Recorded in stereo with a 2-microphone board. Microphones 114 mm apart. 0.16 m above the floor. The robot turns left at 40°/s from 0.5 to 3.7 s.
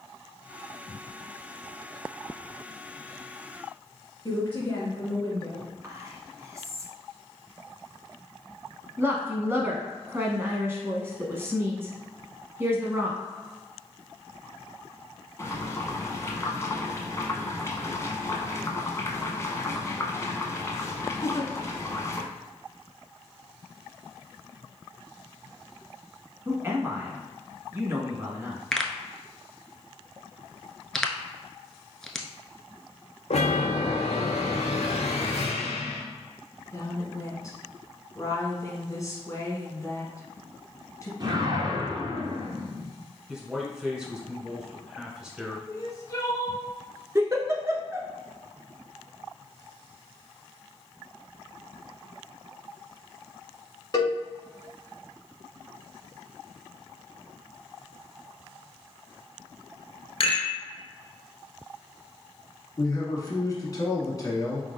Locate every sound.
4.2 s a woman speaking: 20° left (ahead or behind), 1.7 m
5.8 s whispering: 25° right (ahead or behind), 1.5 m
9.0 s a woman speaking: 20° right (ahead or behind), 1.2 m
15.4 s boiling: 25° left (ahead or behind), 0.9 m
21.2 s a giggle: 35° left (ahead or behind), 0.6 m
26.4 s a man speaking: 20° right (ahead or behind), 1.3 m
28.7 s a pop: 5° left (ahead or behind), 0.6 m
33.3 s a chime: 75° left (ahead or behind), 1.5 m
36.7 s a woman speaking: 30° left (ahead or behind), 1.8 m
41.2 s a whoosh: 40° right (ahead or behind), 1.2 m
43.3 s a man speaking: 5° right (ahead or behind), 1.7 m
45.7 s crying: 30° left (ahead or behind), 1.4 m
47.1 s a giggle: 25° right (ahead or behind), 0.7 m
53.9 s a cowbell: 40° left (ahead or behind), 1.8 m
60.2 s a rattle: 55° left (ahead or behind), 1.5 m
62.8 s a man speaking: 30° left (ahead or behind), 1.6 m